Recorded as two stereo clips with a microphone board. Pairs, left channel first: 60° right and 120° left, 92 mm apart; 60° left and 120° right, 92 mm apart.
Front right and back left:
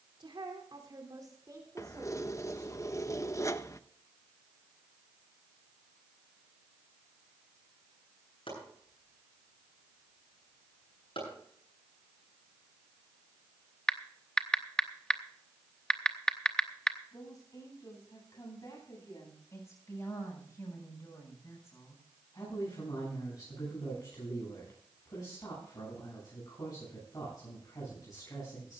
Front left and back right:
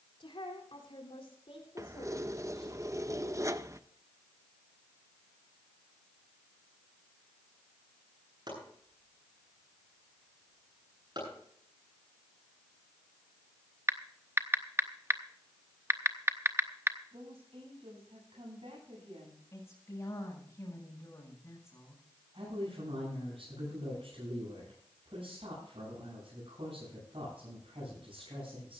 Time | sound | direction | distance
0.2 | a woman speaking | 85° left | 3.5 m
1.8 | keys jangling | 90° right | 0.7 m
8.5 | chopping | 85° right | 9 m
13.9 | typing on a keyboard | 130° right | 0.9 m
17.1 | a woman speaking | 115° right | 9.5 m
19.5 | a woman speaking | 5° right | 6.5 m
22.3 | a woman speaking | 105° right | 8.5 m